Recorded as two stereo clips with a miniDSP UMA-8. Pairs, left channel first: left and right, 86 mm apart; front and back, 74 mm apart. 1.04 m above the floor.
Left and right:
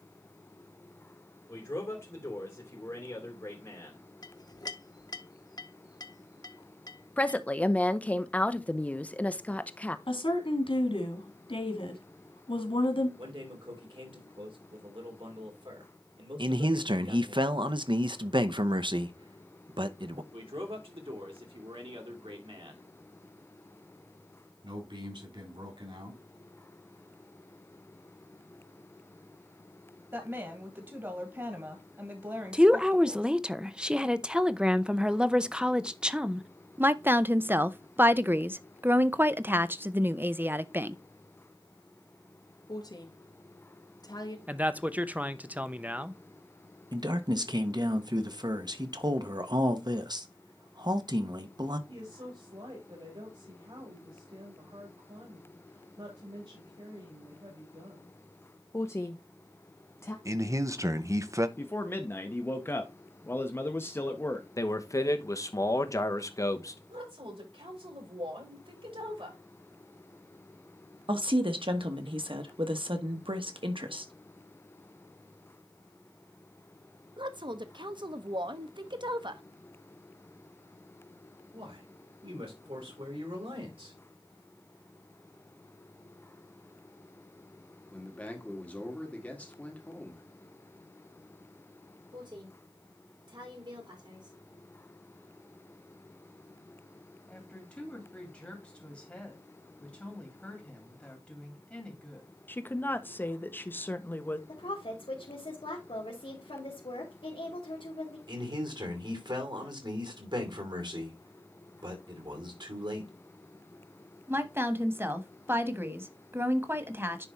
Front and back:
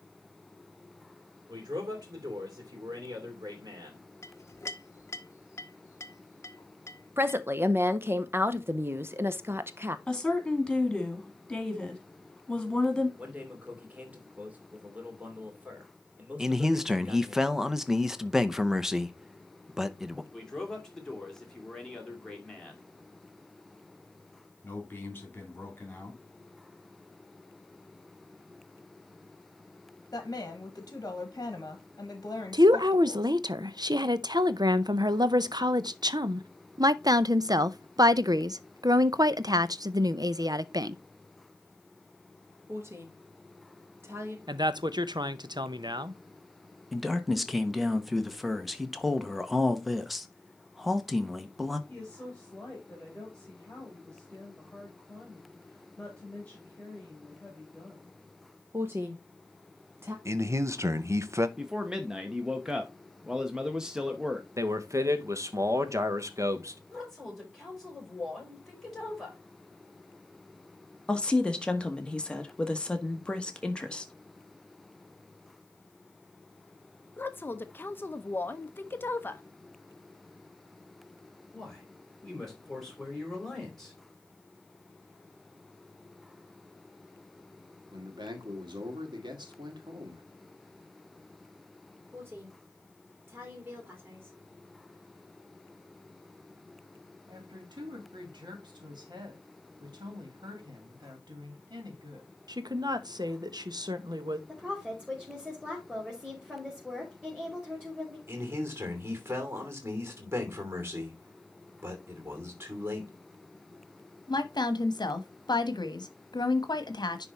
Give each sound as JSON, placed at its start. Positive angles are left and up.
{"t": 1.5, "sound": "a man speaking", "azimuth_deg": 140, "distance_m": 3.0}
{"t": 4.2, "sound": "a clink", "azimuth_deg": 50, "distance_m": 0.7}
{"t": 7.2, "sound": "a woman speaking", "azimuth_deg": 155, "distance_m": 0.7}
{"t": 10.1, "sound": "a woman speaking", "azimuth_deg": 80, "distance_m": 2.0}
{"t": 13.2, "sound": "a man speaking", "azimuth_deg": -110, "distance_m": 2.5}
{"t": 16.4, "sound": "a man speaking", "azimuth_deg": -95, "distance_m": 0.7}
{"t": 20.3, "sound": "a man speaking", "azimuth_deg": -80, "distance_m": 2.5}
{"t": 24.6, "sound": "a man speaking", "azimuth_deg": -65, "distance_m": 3.0}
{"t": 30.1, "sound": "a woman speaking", "azimuth_deg": -40, "distance_m": 1.4}
{"t": 32.5, "sound": "a woman speaking", "azimuth_deg": -170, "distance_m": 0.6}
{"t": 36.8, "sound": "a woman speaking", "azimuth_deg": -155, "distance_m": 0.5}
{"t": 42.7, "sound": "a woman speaking", "azimuth_deg": 130, "distance_m": 1.9}
{"t": 44.5, "sound": "a man speaking", "azimuth_deg": -160, "distance_m": 0.6}
{"t": 46.9, "sound": "a man speaking", "azimuth_deg": -90, "distance_m": 1.0}
{"t": 51.9, "sound": "a woman speaking", "azimuth_deg": -70, "distance_m": 3.0}
{"t": 58.7, "sound": "a woman speaking", "azimuth_deg": 135, "distance_m": 0.8}
{"t": 60.2, "sound": "a man speaking", "azimuth_deg": -135, "distance_m": 0.7}
{"t": 61.6, "sound": "a man speaking", "azimuth_deg": 110, "distance_m": 0.8}
{"t": 64.6, "sound": "a man speaking", "azimuth_deg": 140, "distance_m": 1.0}
{"t": 66.9, "sound": "a woman speaking", "azimuth_deg": -85, "distance_m": 5.0}
{"t": 71.1, "sound": "a woman speaking", "azimuth_deg": -75, "distance_m": 1.3}
{"t": 77.2, "sound": "a woman speaking", "azimuth_deg": -65, "distance_m": 0.7}
{"t": 81.5, "sound": "a man speaking", "azimuth_deg": -85, "distance_m": 4.0}
{"t": 87.9, "sound": "a man speaking", "azimuth_deg": 165, "distance_m": 2.0}
{"t": 92.1, "sound": "a woman speaking", "azimuth_deg": -110, "distance_m": 3.5}
{"t": 97.3, "sound": "a woman speaking", "azimuth_deg": 165, "distance_m": 2.5}
{"t": 102.5, "sound": "a woman speaking", "azimuth_deg": 160, "distance_m": 0.9}
{"t": 104.5, "sound": "a woman speaking", "azimuth_deg": 100, "distance_m": 2.5}
{"t": 108.3, "sound": "a man speaking", "azimuth_deg": -120, "distance_m": 2.5}
{"t": 114.3, "sound": "a woman speaking", "azimuth_deg": -25, "distance_m": 1.1}